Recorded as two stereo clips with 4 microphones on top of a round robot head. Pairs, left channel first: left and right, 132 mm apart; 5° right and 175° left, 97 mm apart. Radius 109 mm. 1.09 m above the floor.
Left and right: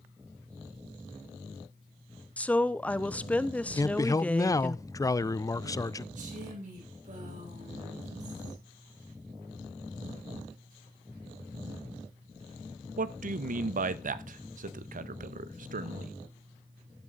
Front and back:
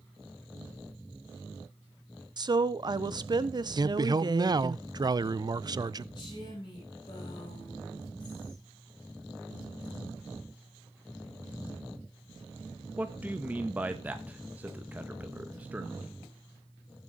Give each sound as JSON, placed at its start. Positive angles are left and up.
{"t": 2.4, "sound": "a woman speaking", "azimuth_deg": 165, "distance_m": 0.9}
{"t": 3.8, "sound": "a man speaking", "azimuth_deg": 145, "distance_m": 0.6}
{"t": 6.2, "sound": "a woman speaking", "azimuth_deg": -60, "distance_m": 6.5}
{"t": 13.0, "sound": "a man speaking", "azimuth_deg": -110, "distance_m": 1.0}